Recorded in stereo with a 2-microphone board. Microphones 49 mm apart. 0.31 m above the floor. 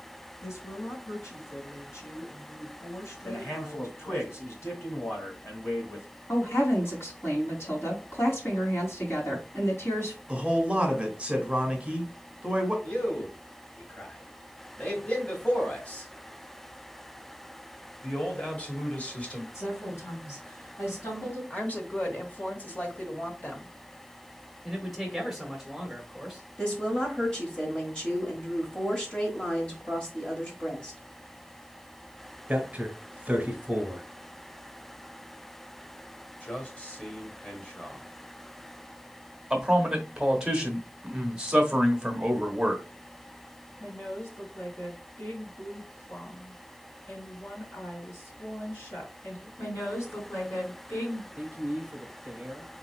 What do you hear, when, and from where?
0.4 s a woman speaking: 65° left (ahead or behind), 3 m
3.2 s a man speaking: 60° left (ahead or behind), 2.5 m
6.3 s a woman speaking: 55° left (ahead or behind), 3 m
10.3 s a man speaking: 20° right (ahead or behind), 1.3 m
12.8 s a man speaking: 30° left (ahead or behind), 1.9 m
18.0 s a man speaking: 25° left (ahead or behind), 1.5 m
19.5 s a woman speaking: 60° left (ahead or behind), 2.5 m
21.5 s a woman speaking: 30° left (ahead or behind), 1.4 m
24.6 s a man speaking: 5° right (ahead or behind), 1.4 m
26.6 s a woman speaking: 20° left (ahead or behind), 1.4 m
32.5 s a man speaking: 25° right (ahead or behind), 1.0 m
36.4 s a man speaking: 30° left (ahead or behind), 1.8 m
39.5 s a man speaking: 15° right (ahead or behind), 1.2 m
43.8 s a woman speaking: 45° left (ahead or behind), 2.5 m
49.6 s a woman speaking: 60° left (ahead or behind), 3 m
51.4 s a man speaking: 30° right (ahead or behind), 1.1 m